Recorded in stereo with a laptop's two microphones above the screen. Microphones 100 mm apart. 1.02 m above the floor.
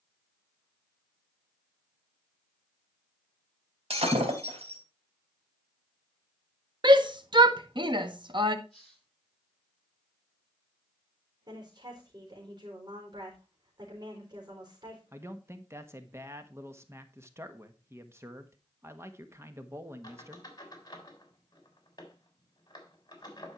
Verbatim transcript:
Mister Penis, uh, Then his chest heaved and he drew a long breath, like a man who feels almost stifled. I don't think that's a bad little smack to start with, he observed. I like your kind of bowling, mister.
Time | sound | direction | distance
3.9 | breaking glass | 85° right | 3.5 m
6.8 | a shout | 50° right (ahead or behind) | 1.1 m
8.7 | a hiss | 5° left (ahead or behind) | 6.5 m
11.5 | a woman speaking | 45° right (ahead or behind) | 4 m
15.1 | a man speaking | 25° right (ahead or behind) | 1.2 m
20.0 | a squeak | 40° left (ahead or behind) | 3.5 m